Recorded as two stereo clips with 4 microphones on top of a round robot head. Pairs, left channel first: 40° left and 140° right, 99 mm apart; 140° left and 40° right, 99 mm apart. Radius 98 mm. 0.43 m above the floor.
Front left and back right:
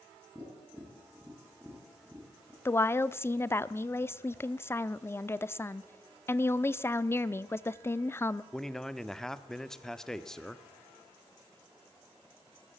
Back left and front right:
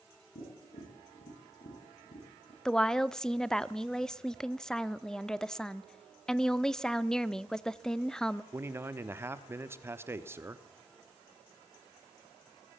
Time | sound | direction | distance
0.3 | tapping | 135° left | 7.5 m
2.6 | a woman speaking | 65° left | 0.7 m
8.5 | a man speaking | 35° right | 1.2 m